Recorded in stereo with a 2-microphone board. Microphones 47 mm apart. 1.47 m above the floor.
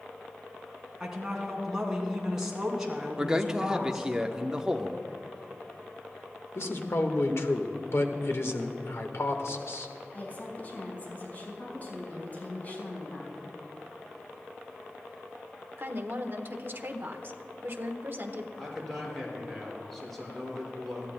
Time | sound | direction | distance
1.0 | a woman speaking | 10° right (ahead or behind) | 3 m
3.2 | a man speaking | 15° right (ahead or behind) | 0.8 m
6.5 | a man speaking | 65° left (ahead or behind) | 1.5 m
10.1 | a woman speaking | 35° left (ahead or behind) | 5 m
15.8 | a woman speaking | 50° right (ahead or behind) | 1.2 m
18.6 | a man speaking | 5° left (ahead or behind) | 5.5 m